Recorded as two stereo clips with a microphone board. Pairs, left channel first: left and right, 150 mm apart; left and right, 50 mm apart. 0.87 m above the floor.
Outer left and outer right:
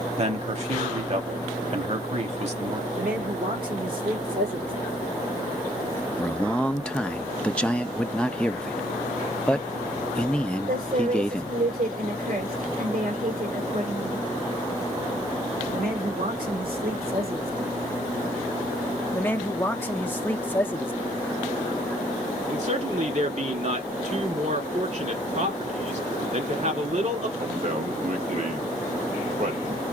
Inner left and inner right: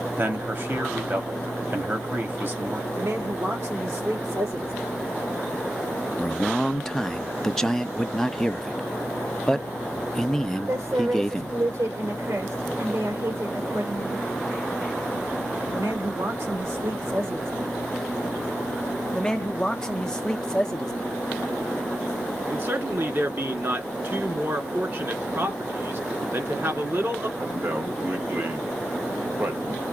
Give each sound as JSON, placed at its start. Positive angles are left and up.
{"t": 0.2, "sound": "a man speaking", "side_deg": -45, "distance_m": 1.4}
{"t": 2.9, "sound": "a man speaking", "side_deg": -70, "distance_m": 2.5}
{"t": 6.2, "sound": "a man speaking", "side_deg": 10, "distance_m": 0.5}
{"t": 10.7, "sound": "a woman speaking", "side_deg": -75, "distance_m": 2.5}
{"t": 15.7, "sound": "a man speaking", "side_deg": -75, "distance_m": 2.5}
{"t": 19.1, "sound": "a man speaking", "side_deg": 15, "distance_m": 0.8}
{"t": 22.5, "sound": "a man speaking", "side_deg": -50, "distance_m": 1.9}
{"t": 27.4, "sound": "a man speaking", "side_deg": -55, "distance_m": 0.9}